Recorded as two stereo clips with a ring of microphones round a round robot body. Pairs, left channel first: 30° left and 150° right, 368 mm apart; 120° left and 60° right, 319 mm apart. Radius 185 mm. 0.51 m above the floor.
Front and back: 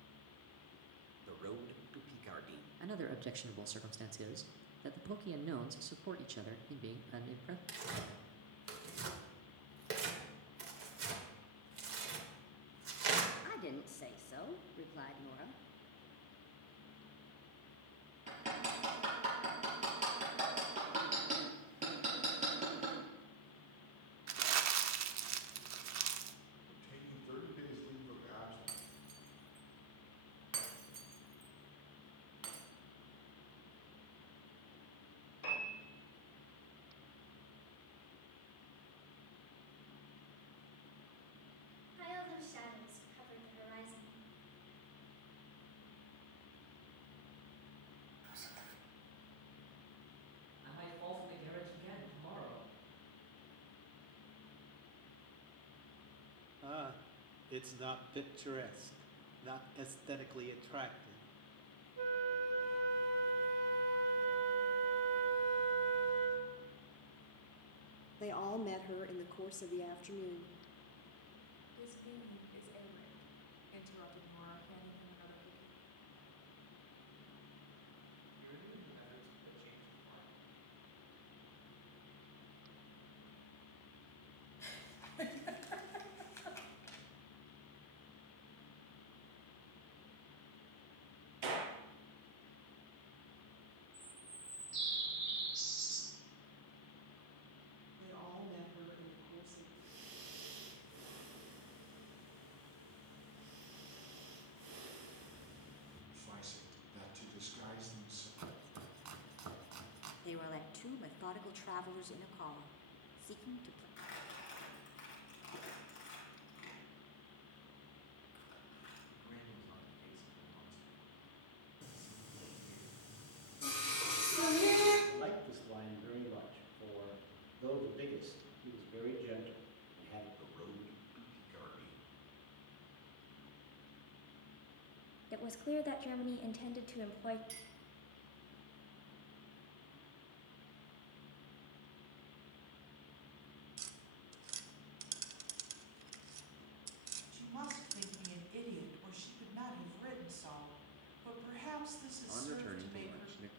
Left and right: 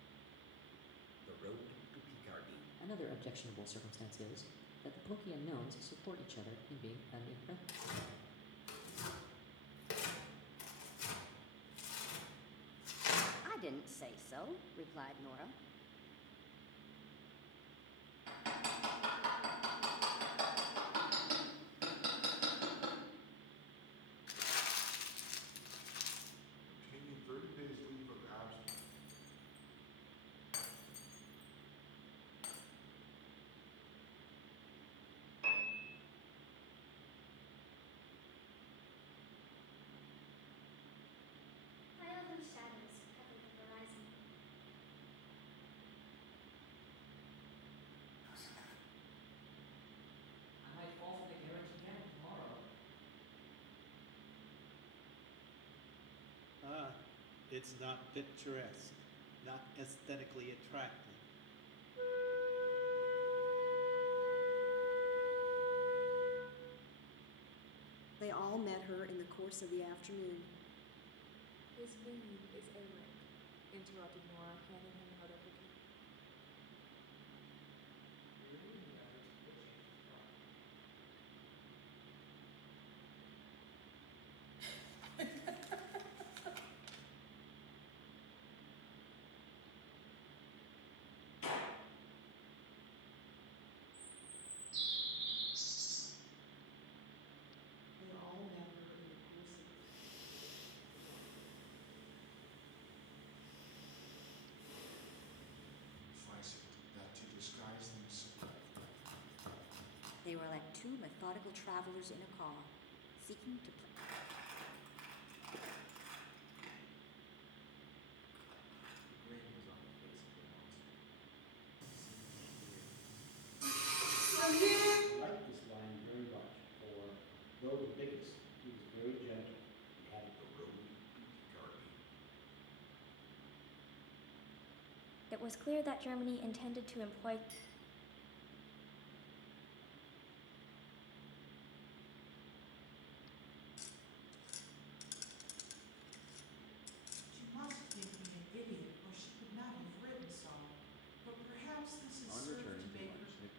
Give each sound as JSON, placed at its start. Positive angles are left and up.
{"t": 1.3, "sound": "a man speaking", "azimuth_deg": -110, "distance_m": 1.2}
{"t": 2.8, "sound": "a man speaking", "azimuth_deg": 180, "distance_m": 0.7}
{"t": 7.7, "sound": "tearing paper", "azimuth_deg": 160, "distance_m": 2.0}
{"t": 13.4, "sound": "a woman speaking", "azimuth_deg": 30, "distance_m": 0.6}
{"t": 18.3, "sound": "hammering", "azimuth_deg": -75, "distance_m": 6.0}
{"t": 24.3, "sound": "crumpling", "azimuth_deg": 175, "distance_m": 0.9}
{"t": 26.7, "sound": "a man speaking", "azimuth_deg": -35, "distance_m": 3.0}
{"t": 28.7, "sound": "breaking glass", "azimuth_deg": 155, "distance_m": 2.0}
{"t": 35.4, "sound": "a piano", "azimuth_deg": -25, "distance_m": 8.0}
{"t": 42.0, "sound": "a woman speaking", "azimuth_deg": -145, "distance_m": 8.0}
{"t": 48.2, "sound": "whispering", "azimuth_deg": -150, "distance_m": 3.0}
{"t": 50.6, "sound": "a man speaking", "azimuth_deg": -95, "distance_m": 4.0}
{"t": 56.6, "sound": "a man speaking", "azimuth_deg": -90, "distance_m": 0.8}
{"t": 62.0, "sound": "a flute", "azimuth_deg": -125, "distance_m": 1.8}
{"t": 68.2, "sound": "a woman speaking", "azimuth_deg": 90, "distance_m": 0.8}
{"t": 71.8, "sound": "a woman speaking", "azimuth_deg": 15, "distance_m": 1.7}
{"t": 78.4, "sound": "a man speaking", "azimuth_deg": -115, "distance_m": 5.5}
{"t": 84.6, "sound": "a giggle", "azimuth_deg": -55, "distance_m": 1.8}
{"t": 91.4, "sound": "a gunshot", "azimuth_deg": 180, "distance_m": 4.0}
{"t": 93.9, "sound": "a bird", "azimuth_deg": -85, "distance_m": 5.5}
{"t": 98.0, "sound": "a woman speaking", "azimuth_deg": -115, "distance_m": 6.0}
{"t": 99.8, "sound": "breathing", "azimuth_deg": -175, "distance_m": 5.5}
{"t": 106.1, "sound": "a man speaking", "azimuth_deg": -75, "distance_m": 4.5}
{"t": 108.4, "sound": "chopping", "azimuth_deg": -100, "distance_m": 1.4}
{"t": 110.2, "sound": "a woman speaking", "azimuth_deg": 75, "distance_m": 0.8}
{"t": 114.0, "sound": "crumpling", "azimuth_deg": -30, "distance_m": 3.5}
{"t": 119.1, "sound": "a man speaking", "azimuth_deg": -10, "distance_m": 3.5}
{"t": 121.8, "sound": "singing", "azimuth_deg": -45, "distance_m": 3.5}
{"t": 125.1, "sound": "a man speaking", "azimuth_deg": -165, "distance_m": 6.0}
{"t": 130.4, "sound": "a man speaking", "azimuth_deg": -60, "distance_m": 5.0}
{"t": 135.3, "sound": "a woman speaking", "azimuth_deg": 30, "distance_m": 0.8}
{"t": 137.5, "sound": "a clink", "azimuth_deg": -120, "distance_m": 4.5}
{"t": 143.8, "sound": "tapping", "azimuth_deg": 170, "distance_m": 1.0}
{"t": 147.3, "sound": "a woman speaking", "azimuth_deg": -120, "distance_m": 3.5}
{"t": 152.3, "sound": "a man speaking", "azimuth_deg": 175, "distance_m": 0.7}